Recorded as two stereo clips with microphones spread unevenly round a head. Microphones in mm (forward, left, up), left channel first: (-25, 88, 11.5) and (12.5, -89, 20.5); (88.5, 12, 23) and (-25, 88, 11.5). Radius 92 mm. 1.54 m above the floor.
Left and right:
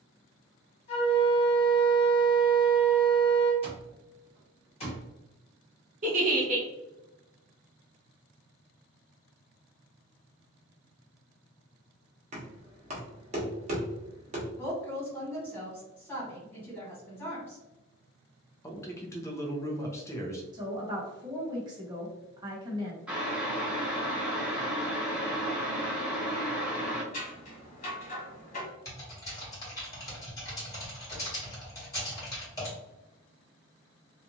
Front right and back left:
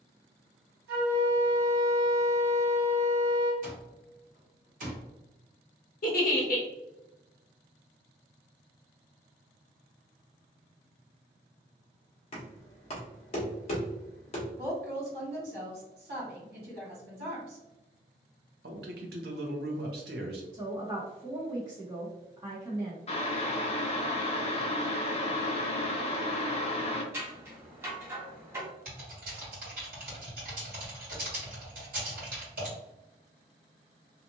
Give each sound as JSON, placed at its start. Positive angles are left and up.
{"t": 0.9, "sound": "a flute", "azimuth_deg": 165, "distance_m": 1.1}
{"t": 3.6, "sound": "an alarm clock", "azimuth_deg": 155, "distance_m": 1.6}
{"t": 6.0, "sound": "a giggle", "azimuth_deg": -30, "distance_m": 0.8}
{"t": 12.3, "sound": "knocking", "azimuth_deg": -45, "distance_m": 0.9}
{"t": 14.6, "sound": "a woman speaking", "azimuth_deg": 180, "distance_m": 1.6}
{"t": 18.6, "sound": "a man speaking", "azimuth_deg": 180, "distance_m": 0.7}
{"t": 20.5, "sound": "a woman speaking", "azimuth_deg": -145, "distance_m": 1.2}
{"t": 23.1, "sound": "boiling", "azimuth_deg": 5, "distance_m": 0.6}
{"t": 27.1, "sound": "scissors", "azimuth_deg": 90, "distance_m": 1.5}
{"t": 28.9, "sound": "typing on a keyboard", "azimuth_deg": 170, "distance_m": 1.9}